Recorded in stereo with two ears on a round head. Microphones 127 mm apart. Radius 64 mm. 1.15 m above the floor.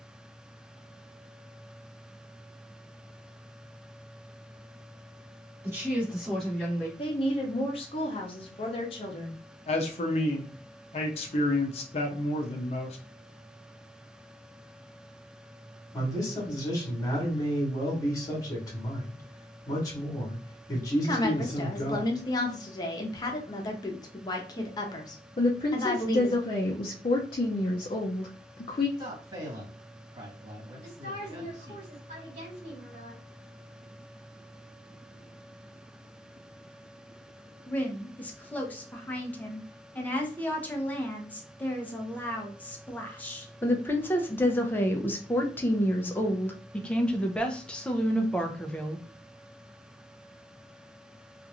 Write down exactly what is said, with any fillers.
And she is the sort of young lady. They needed more schoolhouses for their children. As for me, I experienced that more than most. On this supposition, matter may well be subject to mind. Much more, if Jesus Comrade Bristow has blown into the office today in padded leather boots with white kid uppers. When the Princess Desiree was fourteen years old, the Queen... Stop failing, cried Gladwin. The stars in your courses fight against me, Marilla. Rim is close behind him, and as the otter lands, there is a loud splash. When the Princess Desiree was fourteen years old, he came to the best saloon of Barkerville.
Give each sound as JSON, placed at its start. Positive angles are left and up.
{"t": 5.6, "sound": "a woman speaking", "side_deg": -25, "distance_m": 1.5}
{"t": 7.0, "sound": "a woman speaking", "side_deg": 40, "distance_m": 0.8}
{"t": 9.7, "sound": "a man speaking", "side_deg": 50, "distance_m": 0.6}
{"t": 15.9, "sound": "a man speaking", "side_deg": 25, "distance_m": 1.5}
{"t": 21.0, "sound": "a woman speaking", "side_deg": 30, "distance_m": 0.8}
{"t": 25.4, "sound": "a woman speaking", "side_deg": 40, "distance_m": 0.5}
{"t": 29.0, "sound": "a man speaking", "side_deg": -35, "distance_m": 1.7}
{"t": 30.8, "sound": "a woman speaking", "side_deg": -55, "distance_m": 1.6}
{"t": 37.7, "sound": "a woman speaking", "side_deg": 10, "distance_m": 0.7}
{"t": 43.6, "sound": "a woman speaking", "side_deg": 15, "distance_m": 0.6}
{"t": 46.7, "sound": "a woman speaking", "side_deg": 5, "distance_m": 0.5}